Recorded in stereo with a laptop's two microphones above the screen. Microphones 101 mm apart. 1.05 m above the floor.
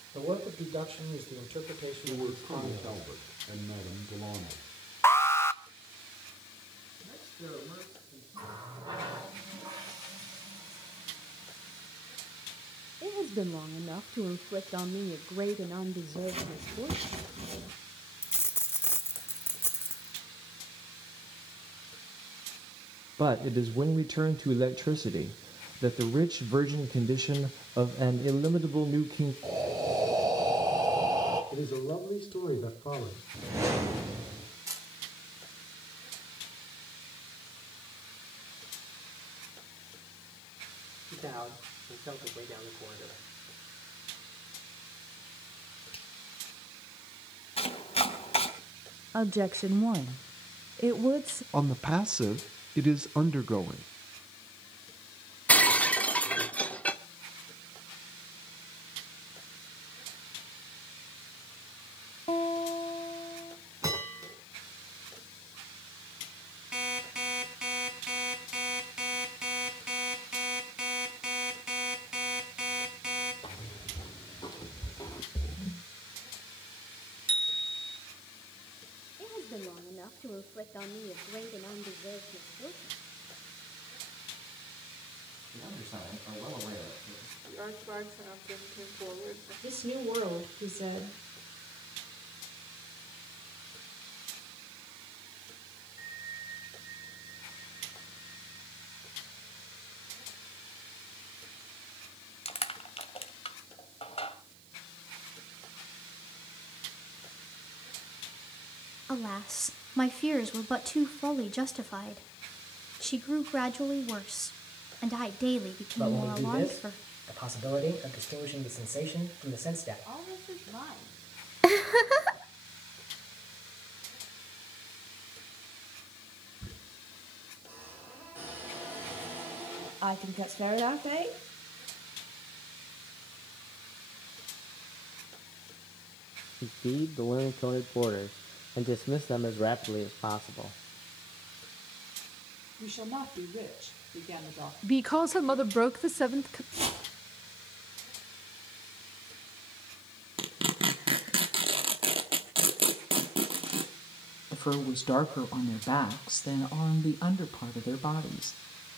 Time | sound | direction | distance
0.1 | a man speaking | 70° right (ahead or behind) | 4.5 m
2.0 | a man speaking | 45° right (ahead or behind) | 2.5 m
5.0 | an alarm | 25° left (ahead or behind) | 0.7 m
7.0 | a man speaking | 40° right (ahead or behind) | 8.5 m
8.3 | a running tap | 40° right (ahead or behind) | 9 m
13.0 | a woman speaking | 40° right (ahead or behind) | 1.3 m
16.1 | scissors | 80° right | 4.5 m
18.2 | a dropped coin | 20° left (ahead or behind) | 0.8 m
23.2 | a man speaking | 40° right (ahead or behind) | 0.8 m
29.4 | breathing | 35° right (ahead or behind) | 3 m
31.5 | a man speaking | 55° left (ahead or behind) | 3.5 m
33.3 | a whoosh | 30° right (ahead or behind) | 8 m
34.7 | a camera shutter | 30° right (ahead or behind) | 3.5 m
41.1 | a man speaking | 30° right (ahead or behind) | 3.5 m
45.9 | a finger snap | 65° left (ahead or behind) | 3.5 m
47.6 | chopping | 70° left (ahead or behind) | 3 m
49.1 | a woman speaking | 25° right (ahead or behind) | 0.6 m
51.5 | a man speaking | 10° right (ahead or behind) | 0.7 m
55.5 | breaking glass | 15° left (ahead or behind) | 1.1 m
62.3 | a guitar | 75° left (ahead or behind) | 1.5 m
63.8 | a bell | 35° right (ahead or behind) | 7.5 m
66.7 | an alarm clock | 10° right (ahead or behind) | 5.5 m
73.4 | footsteps | 55° left (ahead or behind) | 2.5 m
75.3 | a splash | 60° left (ahead or behind) | 0.7 m
77.3 | a bicycle bell | 55° right (ahead or behind) | 3.5 m
79.2 | a woman speaking | 20° left (ahead or behind) | 2.5 m
85.5 | a man speaking | 30° right (ahead or behind) | 9 m
87.5 | a woman speaking | 25° right (ahead or behind) | 4 m
89.6 | a woman speaking | 70° right (ahead or behind) | 4.5 m
96.0 | a bell | 30° right (ahead or behind) | 8 m
102.5 | crushing | 70° left (ahead or behind) | 1.7 m
109.1 | a woman speaking | 5° left (ahead or behind) | 2 m
116.0 | a man speaking | 20° right (ahead or behind) | 5.5 m
120.0 | a woman speaking | 30° right (ahead or behind) | 2.5 m
121.6 | a giggle | centre (ahead or behind) | 0.7 m
126.6 | a squeak | 15° right (ahead or behind) | 8.5 m
130.0 | a woman speaking | 75° right (ahead or behind) | 1.7 m
136.6 | a man speaking | 45° left (ahead or behind) | 0.6 m
142.8 | a woman speaking | 75° right (ahead or behind) | 2.5 m
144.8 | a woman speaking | centre (ahead or behind) | 0.6 m
146.7 | a whoosh | 75° right (ahead or behind) | 3 m
150.4 | tearing paper | 55° right (ahead or behind) | 1.4 m
154.5 | a woman speaking | 45° left (ahead or behind) | 1.3 m